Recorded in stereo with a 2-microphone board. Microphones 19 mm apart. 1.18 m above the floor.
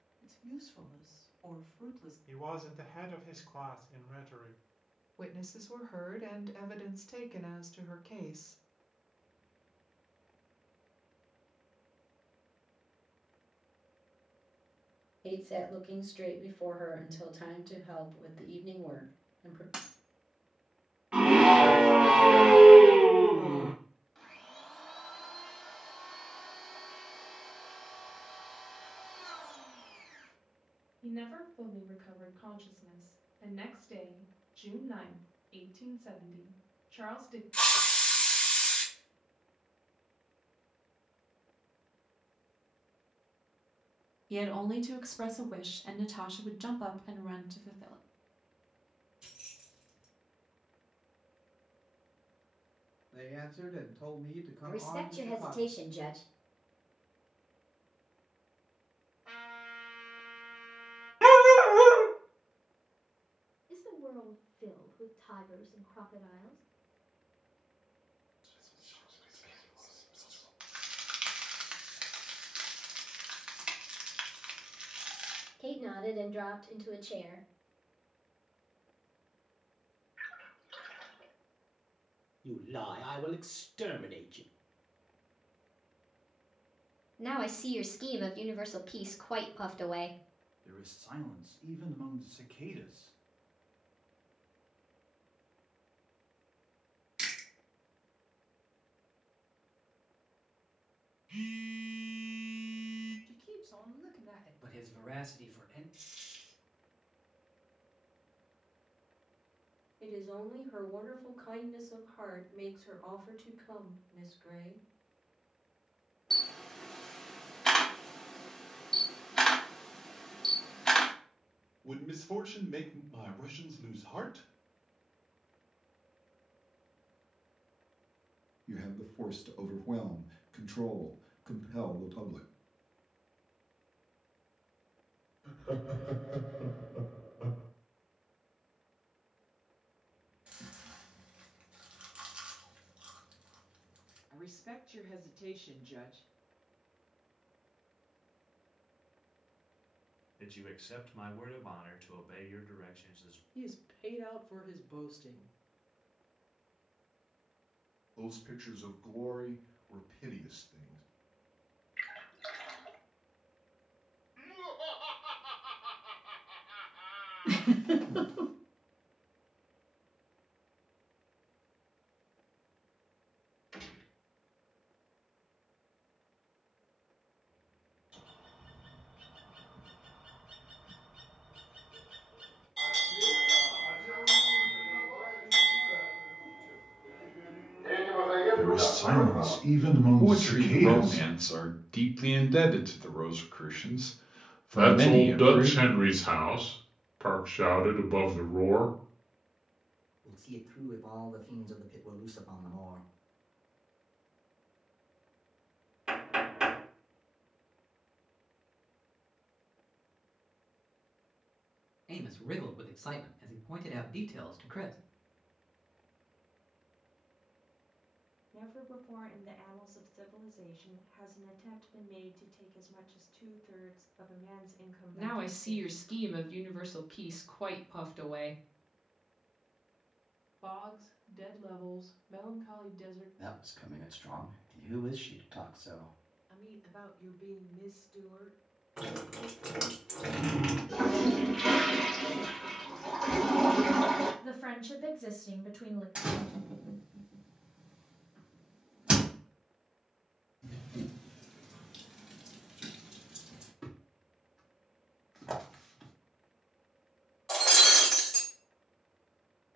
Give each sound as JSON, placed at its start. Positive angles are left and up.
{"t": 0.2, "sound": "a woman speaking", "side_deg": -25, "distance_m": 1.8}
{"t": 2.3, "sound": "a man speaking", "side_deg": 20, "distance_m": 0.8}
{"t": 5.2, "sound": "a woman speaking", "side_deg": 15, "distance_m": 0.6}
{"t": 15.2, "sound": "a woman speaking", "side_deg": 10, "distance_m": 1.6}
{"t": 19.7, "sound": "a dropped coin", "side_deg": -30, "distance_m": 1.6}
{"t": 21.1, "sound": "a scream", "side_deg": -60, "distance_m": 0.9}
{"t": 24.1, "sound": "a blender", "side_deg": 10, "distance_m": 0.8}
{"t": 31.0, "sound": "a woman speaking", "side_deg": -35, "distance_m": 1.5}
{"t": 37.5, "sound": "a hiss", "side_deg": 75, "distance_m": 0.6}
{"t": 44.3, "sound": "a woman speaking", "side_deg": -5, "distance_m": 0.8}
{"t": 49.2, "sound": "keys jangling", "side_deg": -40, "distance_m": 1.1}
{"t": 53.1, "sound": "a man speaking", "side_deg": 20, "distance_m": 1.7}
{"t": 54.6, "sound": "a woman speaking", "side_deg": 25, "distance_m": 0.9}
{"t": 59.2, "sound": "a trumpet", "side_deg": -30, "distance_m": 1.2}
{"t": 61.2, "sound": "a dog barking", "side_deg": -10, "distance_m": 0.8}
{"t": 63.7, "sound": "a woman speaking", "side_deg": 60, "distance_m": 0.6}
{"t": 68.4, "sound": "whispering", "side_deg": -35, "distance_m": 1.9}
{"t": 70.6, "sound": "a crack", "side_deg": -65, "distance_m": 0.5}
{"t": 75.6, "sound": "a woman speaking", "side_deg": -15, "distance_m": 1.6}
{"t": 80.2, "sound": "a splash", "side_deg": -25, "distance_m": 1.6}
{"t": 82.4, "sound": "a man speaking", "side_deg": 15, "distance_m": 1.0}
{"t": 87.2, "sound": "a woman speaking", "side_deg": 25, "distance_m": 0.6}
{"t": 90.7, "sound": "a man speaking", "side_deg": -80, "distance_m": 0.7}
{"t": 97.2, "sound": "chewing", "side_deg": -35, "distance_m": 1.8}
{"t": 101.3, "sound": "a phone buzzing", "side_deg": -40, "distance_m": 1.4}
{"t": 103.3, "sound": "a man speaking", "side_deg": 10, "distance_m": 1.3}
{"t": 104.6, "sound": "a man speaking", "side_deg": 10, "distance_m": 1.6}
{"t": 105.9, "sound": "a dropped coin", "side_deg": -35, "distance_m": 1.5}
{"t": 110.0, "sound": "a woman speaking", "side_deg": -20, "distance_m": 1.7}
{"t": 116.3, "sound": "a camera shutter", "side_deg": 25, "distance_m": 0.6}
{"t": 121.8, "sound": "a man speaking", "side_deg": -10, "distance_m": 1.5}
{"t": 128.7, "sound": "a man speaking", "side_deg": -5, "distance_m": 0.8}
{"t": 135.4, "sound": "laughter", "side_deg": 0, "distance_m": 1.6}
{"t": 140.5, "sound": "chewing", "side_deg": -75, "distance_m": 0.6}
{"t": 144.3, "sound": "a woman speaking", "side_deg": -50, "distance_m": 1.3}
{"t": 150.4, "sound": "a man speaking", "side_deg": 50, "distance_m": 0.8}
{"t": 153.6, "sound": "a woman speaking", "side_deg": 40, "distance_m": 0.6}
{"t": 158.2, "sound": "a man speaking", "side_deg": -30, "distance_m": 1.4}
{"t": 162.0, "sound": "a splash", "side_deg": 25, "distance_m": 1.1}
{"t": 164.4, "sound": "laughter", "side_deg": -15, "distance_m": 1.5}
{"t": 167.4, "sound": "a giggle", "side_deg": -35, "distance_m": 0.6}
{"t": 173.7, "sound": "a gunshot", "side_deg": 5, "distance_m": 1.1}
{"t": 178.1, "sound": "a bird", "side_deg": -60, "distance_m": 1.0}
{"t": 182.8, "sound": "a bell", "side_deg": 0, "distance_m": 1.4}
{"t": 188.6, "sound": "a man speaking", "side_deg": -25, "distance_m": 1.5}
{"t": 190.2, "sound": "a man speaking", "side_deg": 45, "distance_m": 0.7}
{"t": 194.7, "sound": "a man speaking", "side_deg": -55, "distance_m": 1.0}
{"t": 200.2, "sound": "a man speaking", "side_deg": -25, "distance_m": 1.6}
{"t": 206.1, "sound": "knocking", "side_deg": -45, "distance_m": 1.0}
{"t": 212.1, "sound": "a man speaking", "side_deg": 30, "distance_m": 1.2}
{"t": 218.5, "sound": "a woman speaking", "side_deg": 10, "distance_m": 1.3}
{"t": 225.1, "sound": "a woman speaking", "side_deg": -5, "distance_m": 0.7}
{"t": 230.6, "sound": "a woman speaking", "side_deg": 10, "distance_m": 1.0}
{"t": 233.4, "sound": "a man speaking", "side_deg": -55, "distance_m": 1.2}
{"t": 236.5, "sound": "a woman speaking", "side_deg": -5, "distance_m": 1.4}
{"t": 239.0, "sound": "dripping", "side_deg": -25, "distance_m": 1.8}
{"t": 240.9, "sound": "a toilet flushing", "side_deg": 10, "distance_m": 0.9}
{"t": 244.4, "sound": "a woman speaking", "side_deg": 40, "distance_m": 0.9}
{"t": 246.2, "sound": "a door slam", "side_deg": -70, "distance_m": 1.1}
{"t": 250.6, "sound": "running footsteps", "side_deg": 25, "distance_m": 1.4}
{"t": 253.8, "sound": "a thud", "side_deg": 5, "distance_m": 0.8}
{"t": 257.5, "sound": "breaking glass", "side_deg": 15, "distance_m": 1.2}